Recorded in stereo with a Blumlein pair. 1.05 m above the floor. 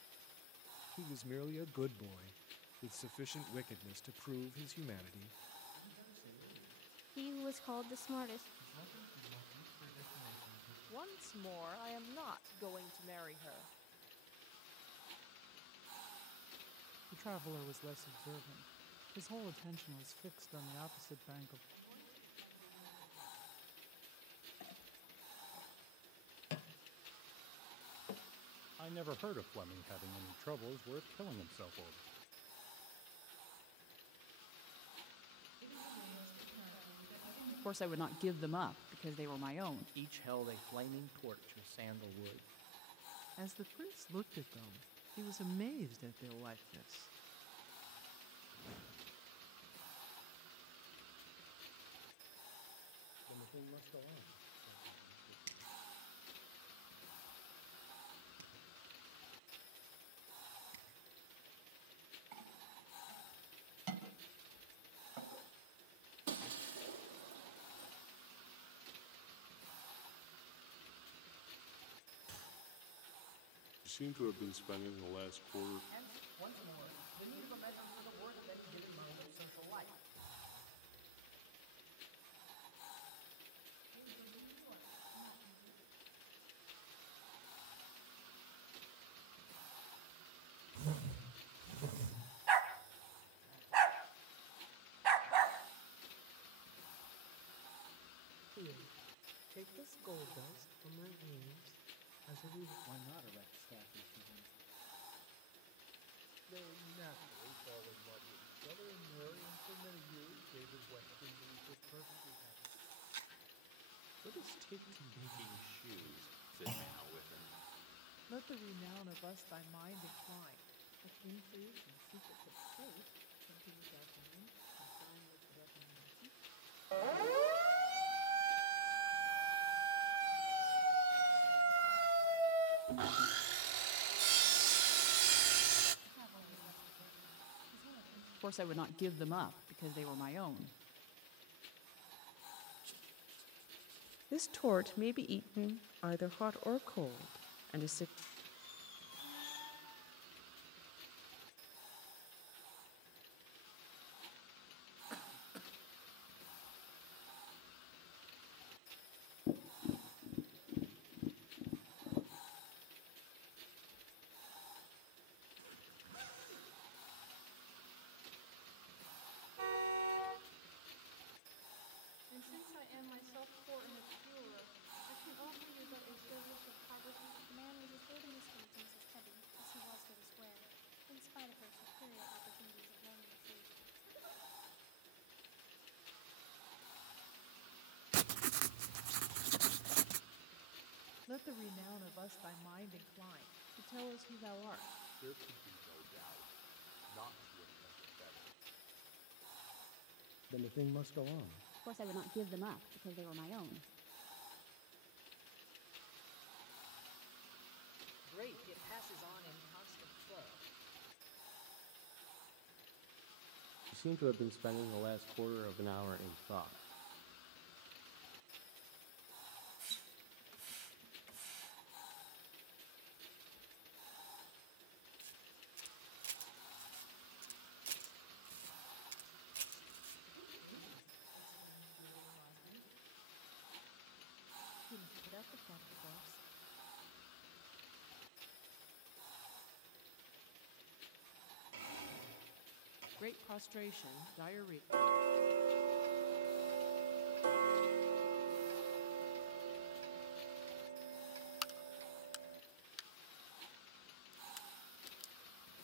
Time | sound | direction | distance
1.0 | a man speaking | 25° left | 0.6 m
5.7 | a man speaking | 70° right | 7.5 m
7.2 | a woman speaking | 10° left | 1.3 m
8.6 | a man speaking | 35° right | 5.5 m
10.9 | a woman speaking | 20° left | 0.7 m
17.1 | a woman speaking | 15° right | 0.7 m
21.7 | a woman speaking | 55° right | 8.5 m
24.6 | a clink | 50° left | 0.7 m
28.8 | a man speaking | 20° right | 0.6 m
35.6 | a woman speaking | 50° right | 9 m
37.6 | a woman speaking | 5° left | 0.8 m
40.0 | a man speaking | 55° right | 1.0 m
43.4 | a woman speaking | 20° right | 0.5 m
48.5 | a whoosh | straight ahead | 1.1 m
53.3 | a man speaking | 65° left | 1.1 m
55.5 | a finger snap | 60° right | 8 m
62.3 | a clink | 40° right | 6.5 m
66.3 | breaking glass | 55° right | 8 m
72.3 | a gunshot | 35° right | 2.5 m
73.8 | a man speaking | 30° left | 1.5 m
75.9 | a man speaking | 60° right | 6.5 m
80.1 | an explosion | 65° right | 8.5 m
83.9 | a woman speaking | 70° right | 6.5 m
90.8 | a whoosh | 50° right | 2.5 m
92.5 | a dog barking | 35° right | 2.5 m
98.6 | a woman speaking | 25° right | 3 m
102.8 | a man speaking | 15° left | 1.5 m
106.5 | a man speaking | 25° right | 3.5 m
112.6 | chewing | 55° right | 4.5 m
114.2 | a man speaking | 20° right | 3.5 m
116.7 | a clunk | 5° right | 1.1 m
118.3 | a woman speaking | 35° left | 1.2 m
121.0 | a woman speaking | 45° left | 1.4 m
126.9 | a siren | 50° right | 7 m
132.9 | sawing | 45° right | 1.3 m
136.1 | a woman speaking | 50° right | 6.5 m
138.4 | a woman speaking | 40° left | 0.8 m
142.8 | writing | 40° right | 5 m
144.3 | a woman speaking | 35° left | 0.6 m
148.2 | a squeak | 45° left | 0.8 m
155.1 | a cough | 5° right | 1.3 m
159.5 | tapping | 40° left | 0.6 m
165.6 | a zipper | 65° right | 4 m
169.6 | a car horn | 50° right | 9.5 m
172.3 | a woman speaking | 50° right | 4.5 m
177.5 | a woman speaking | 30° left | 2.5 m
184.1 | a giggle | 50° right | 7 m
188.1 | writing | 50° right | 0.7 m
191.3 | a woman speaking | 5° right | 2.5 m
195.2 | a man speaking | 20° right | 3 m
200.5 | a man speaking | 55° left | 0.6 m
201.9 | a woman speaking | 25° right | 0.7 m
208.2 | a man speaking | 25° left | 3 m
213.9 | a man speaking | 50° right | 0.6 m
219.8 | a splash | 30° right | 3 m
225.2 | a camera shutter | 60° right | 5 m
230.3 | a woman speaking | 65° right | 7 m
234.9 | a woman speaking | 35° left | 1.9 m
241.7 | a blender | 55° right | 9 m
243.2 | a woman speaking | 55° left | 0.9 m
244.9 | ticking | 65° right | 1.7 m
251.6 | a crack | 15° left | 1.2 m